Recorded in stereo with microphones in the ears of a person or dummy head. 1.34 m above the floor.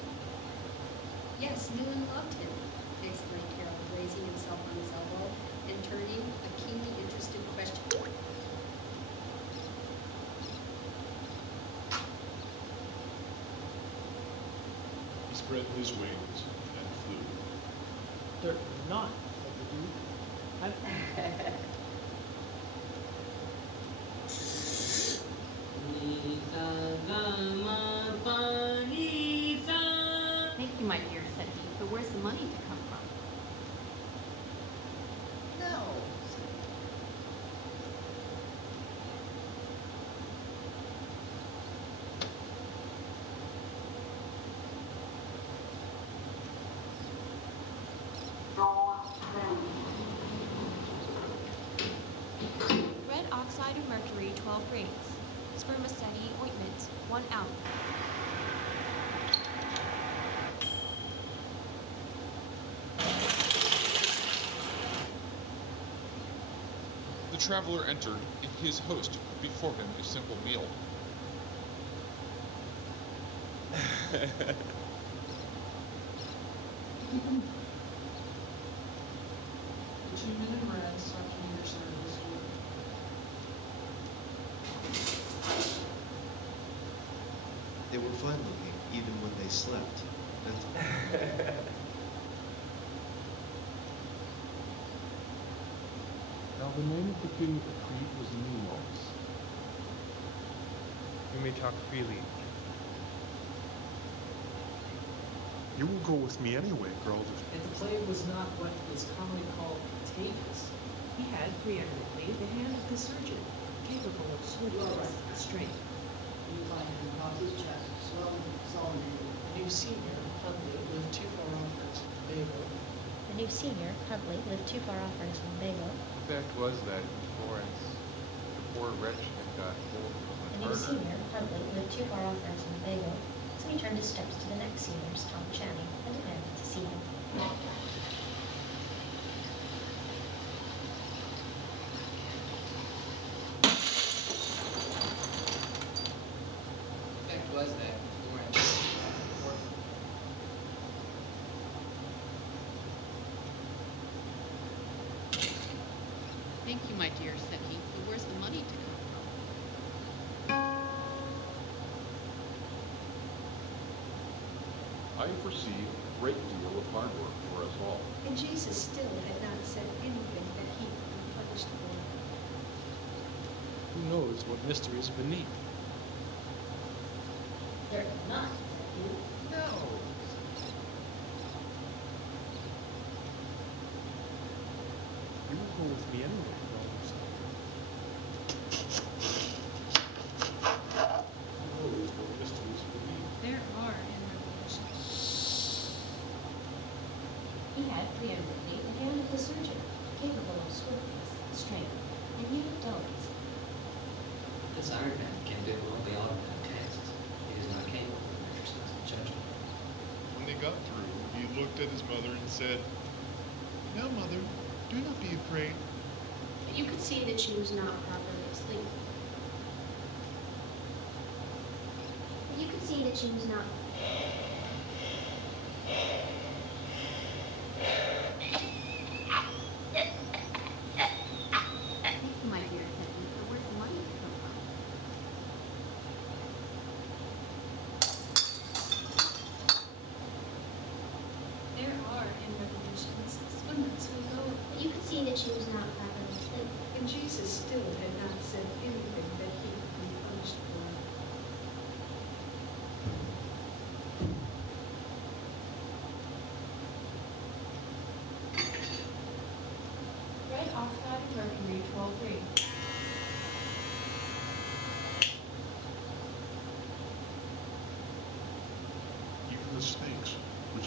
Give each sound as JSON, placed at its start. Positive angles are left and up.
{"t": 1.4, "sound": "a woman speaking", "side_deg": 45, "distance_m": 3.0}
{"t": 7.9, "sound": "dripping", "side_deg": -45, "distance_m": 0.6}
{"t": 11.9, "sound": "a clap", "side_deg": -15, "distance_m": 7.5}
{"t": 15.3, "sound": "a man speaking", "side_deg": -55, "distance_m": 4.0}
{"t": 18.4, "sound": "a woman speaking", "side_deg": -30, "distance_m": 1.0}
{"t": 20.8, "sound": "laughter", "side_deg": -10, "distance_m": 3.5}
{"t": 24.3, "sound": "a zipper", "side_deg": 60, "distance_m": 3.5}
{"t": 25.7, "sound": "singing", "side_deg": 35, "distance_m": 7.0}
{"t": 30.6, "sound": "a woman speaking", "side_deg": -10, "distance_m": 1.8}
{"t": 35.5, "sound": "a man speaking", "side_deg": 20, "distance_m": 2.5}
{"t": 42.2, "sound": "a microwave", "side_deg": 55, "distance_m": 0.8}
{"t": 48.6, "sound": "a sliding door", "side_deg": 60, "distance_m": 0.9}
{"t": 53.0, "sound": "a woman speaking", "side_deg": -85, "distance_m": 1.2}
{"t": 57.6, "sound": "a doorbell", "side_deg": -40, "distance_m": 2.0}
{"t": 60.6, "sound": "a microwave", "side_deg": 15, "distance_m": 0.6}
{"t": 63.0, "sound": "a bird", "side_deg": -30, "distance_m": 1.8}
{"t": 67.3, "sound": "a man speaking", "side_deg": -25, "distance_m": 0.9}
{"t": 73.7, "sound": "laughter", "side_deg": -35, "distance_m": 0.7}
{"t": 77.0, "sound": "a giggle", "side_deg": 55, "distance_m": 1.1}
{"t": 80.0, "sound": "a woman speaking", "side_deg": 20, "distance_m": 8.0}
{"t": 84.6, "sound": "a splash", "side_deg": -65, "distance_m": 4.0}
{"t": 87.9, "sound": "a man speaking", "side_deg": 65, "distance_m": 1.6}
{"t": 90.7, "sound": "laughter", "side_deg": -50, "distance_m": 2.5}
{"t": 96.6, "sound": "a man speaking", "side_deg": 25, "distance_m": 0.9}
{"t": 101.3, "sound": "a man speaking", "side_deg": 40, "distance_m": 0.7}
{"t": 105.8, "sound": "a man speaking", "side_deg": -80, "distance_m": 0.7}
{"t": 107.5, "sound": "a man speaking", "side_deg": 15, "distance_m": 6.0}
{"t": 111.2, "sound": "a woman speaking", "side_deg": -50, "distance_m": 2.0}
{"t": 114.7, "sound": "a man speaking", "side_deg": -50, "distance_m": 3.5}
{"t": 119.4, "sound": "a woman speaking", "side_deg": -45, "distance_m": 3.5}
{"t": 123.3, "sound": "a woman speaking", "side_deg": -10, "distance_m": 0.8}
{"t": 126.2, "sound": "a man speaking", "side_deg": -15, "distance_m": 1.0}
{"t": 130.5, "sound": "a woman speaking", "side_deg": 10, "distance_m": 7.5}
{"t": 137.3, "sound": "a toilet flushing", "side_deg": 30, "distance_m": 6.0}
{"t": 143.6, "sound": "breaking glass", "side_deg": -20, "distance_m": 0.7}
{"t": 147.2, "sound": "a man speaking", "side_deg": -55, "distance_m": 4.0}
{"t": 148.5, "sound": "an explosion", "side_deg": -75, "distance_m": 2.0}
{"t": 155.3, "sound": "chewing", "side_deg": -55, "distance_m": 4.5}
{"t": 156.7, "sound": "a woman speaking", "side_deg": 50, "distance_m": 0.8}
{"t": 160.5, "sound": "a guitar", "side_deg": 45, "distance_m": 0.8}
{"t": 165.2, "sound": "a man speaking", "side_deg": -35, "distance_m": 1.3}
{"t": 168.2, "sound": "a woman speaking", "side_deg": -55, "distance_m": 2.5}
{"t": 173.9, "sound": "a man speaking", "side_deg": -50, "distance_m": 0.8}
{"t": 177.9, "sound": "a woman speaking", "side_deg": 40, "distance_m": 4.5}
{"t": 179.4, "sound": "a man speaking", "side_deg": 45, "distance_m": 1.1}
{"t": 185.5, "sound": "a man speaking", "side_deg": -70, "distance_m": 0.7}
{"t": 188.5, "sound": "chopping", "side_deg": -75, "distance_m": 0.6}
{"t": 191.6, "sound": "a man speaking", "side_deg": -45, "distance_m": 4.5}
{"t": 193.4, "sound": "a woman speaking", "side_deg": 60, "distance_m": 2.0}
{"t": 194.9, "sound": "a hiss", "side_deg": 25, "distance_m": 1.5}
{"t": 197.8, "sound": "a woman speaking", "side_deg": -20, "distance_m": 6.5}
{"t": 204.6, "sound": "a man speaking", "side_deg": -40, "distance_m": 4.0}
{"t": 210.3, "sound": "a man speaking", "side_deg": -50, "distance_m": 1.2}
{"t": 216.7, "sound": "a woman speaking", "side_deg": -55, "distance_m": 5.5}
{"t": 222.5, "sound": "a woman speaking", "side_deg": -80, "distance_m": 1.5}
{"t": 223.9, "sound": "breathing", "side_deg": 40, "distance_m": 4.5}
{"t": 228.4, "sound": "a cough", "side_deg": -10, "distance_m": 2.0}
{"t": 232.2, "sound": "a woman speaking", "side_deg": 70, "distance_m": 1.2}
{"t": 238.0, "sound": "breaking glass", "side_deg": -65, "distance_m": 3.0}
{"t": 241.8, "sound": "a woman speaking", "side_deg": -35, "distance_m": 6.5}
{"t": 244.7, "sound": "a woman speaking", "side_deg": 25, "distance_m": 6.0}
{"t": 246.9, "sound": "a woman speaking", "side_deg": 55, "distance_m": 5.0}
{"t": 253.0, "sound": "a thud", "side_deg": -15, "distance_m": 5.5}
{"t": 258.5, "sound": "cutlery clinking", "side_deg": -10, "distance_m": 6.5}
{"t": 260.4, "sound": "a woman speaking", "side_deg": 5, "distance_m": 7.0}
{"t": 262.6, "sound": "a buzzer", "side_deg": 45, "distance_m": 0.7}
{"t": 269.5, "sound": "a man speaking", "side_deg": -90, "distance_m": 1.8}